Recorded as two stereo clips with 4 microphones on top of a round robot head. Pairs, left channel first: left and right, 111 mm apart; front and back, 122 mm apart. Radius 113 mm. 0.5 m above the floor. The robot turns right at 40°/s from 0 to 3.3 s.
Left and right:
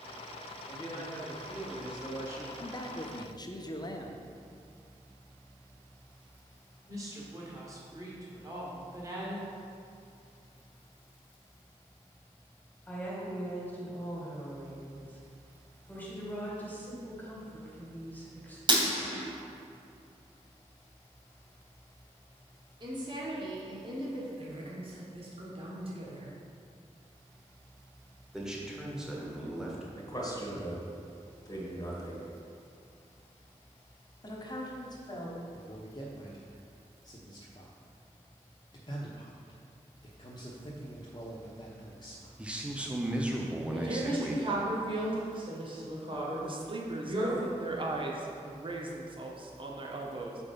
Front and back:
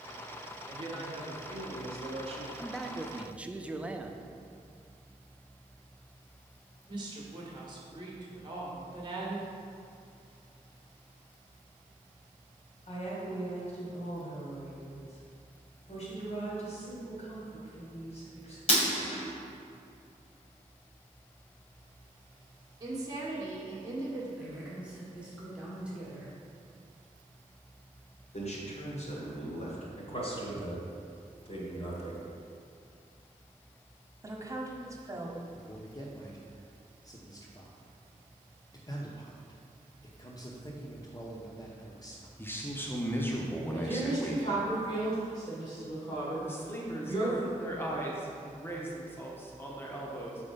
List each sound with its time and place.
0.7 s a man speaking: 140° left, 1.6 m; by 2.5 s 145° right, 1.6 m
2.6 s a man speaking: 80° left, 0.8 m; by 4.3 s 105° left, 0.8 m
6.9 s a woman speaking: 140° right, 1.8 m
12.9 s a woman speaking: 15° left, 2.5 m
18.7 s breaking glass: 45° right, 2.5 m
22.8 s a woman speaking: 125° right, 2 m
24.4 s a woman speaking: 100° right, 1.5 m
28.3 s a man speaking: 5° right, 1.9 m
30.0 s a man speaking: 35° left, 2 m
34.2 s a woman speaking: 125° left, 1.4 m
35.5 s a man speaking: 50° left, 1.1 m
42.4 s a man speaking: 30° right, 0.8 m
43.7 s a woman speaking: 55° right, 2.5 m
46.4 s a woman speaking: 65° right, 1.0 m